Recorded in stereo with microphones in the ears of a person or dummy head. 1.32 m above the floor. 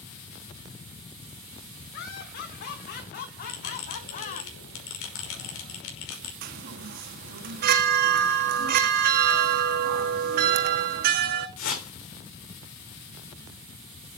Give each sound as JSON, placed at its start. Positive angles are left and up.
{"t": 1.9, "sound": "laughter", "side_deg": 55, "distance_m": 4.5}
{"t": 3.4, "sound": "a bell", "side_deg": 75, "distance_m": 5.5}
{"t": 6.4, "sound": "a chime", "side_deg": -45, "distance_m": 1.4}
{"t": 11.6, "sound": "a whoosh", "side_deg": 70, "distance_m": 4.0}